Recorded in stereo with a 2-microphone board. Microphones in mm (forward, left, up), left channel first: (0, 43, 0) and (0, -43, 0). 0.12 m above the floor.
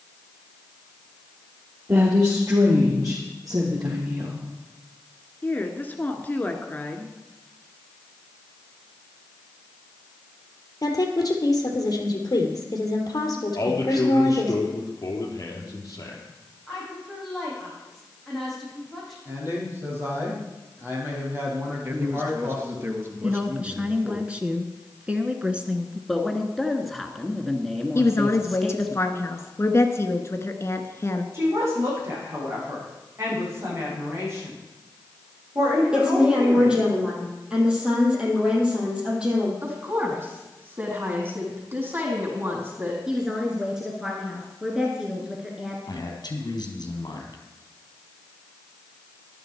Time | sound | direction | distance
1.9 | a woman speaking | 30° right (ahead or behind) | 3 m
5.4 | a woman speaking | 20° left (ahead or behind) | 1.5 m
10.8 | a woman speaking | 50° left (ahead or behind) | 3 m
13.6 | a man speaking | 40° left (ahead or behind) | 3.5 m
16.7 | a woman speaking | centre (ahead or behind) | 6 m
19.2 | a man speaking | 30° right (ahead or behind) | 5 m
21.8 | a man speaking | 30° right (ahead or behind) | 2 m
23.2 | a woman speaking | 15° right (ahead or behind) | 1.1 m
26.1 | a man speaking | centre (ahead or behind) | 1.6 m
27.9 | a woman speaking | 35° left (ahead or behind) | 1.2 m
31.3 | a woman speaking | 35° right (ahead or behind) | 6.5 m
35.9 | a woman speaking | 15° right (ahead or behind) | 4.5 m
39.6 | a woman speaking | 30° right (ahead or behind) | 5 m
43.1 | a woman speaking | 10° right (ahead or behind) | 2.0 m
45.9 | a man speaking | 60° left (ahead or behind) | 3 m